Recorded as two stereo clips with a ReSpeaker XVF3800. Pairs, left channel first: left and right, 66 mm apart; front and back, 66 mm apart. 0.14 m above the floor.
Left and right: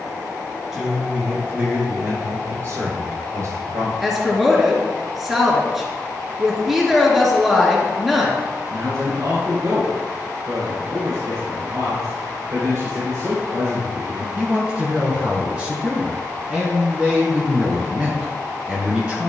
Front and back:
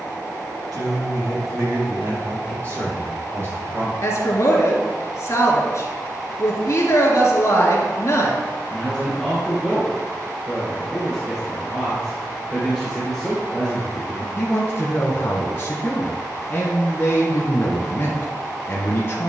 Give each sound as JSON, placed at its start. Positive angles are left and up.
{"t": 0.7, "sound": "a man speaking", "azimuth_deg": -170, "distance_m": 3.0}
{"t": 4.0, "sound": "a woman speaking", "azimuth_deg": -5, "distance_m": 2.0}
{"t": 8.7, "sound": "a man speaking", "azimuth_deg": -90, "distance_m": 3.0}
{"t": 14.4, "sound": "a man speaking", "azimuth_deg": -25, "distance_m": 1.4}